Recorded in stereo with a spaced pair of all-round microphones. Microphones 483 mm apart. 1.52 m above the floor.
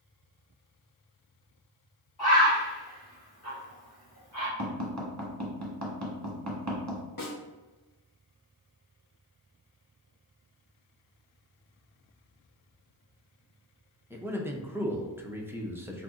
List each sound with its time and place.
2.2 s a bird: 45° left (ahead or behind), 1.7 m
4.6 s tapping: 35° right (ahead or behind), 1.2 m
7.2 s a snare drum: 45° left (ahead or behind), 1.2 m
14.1 s a man speaking: 5° right (ahead or behind), 0.7 m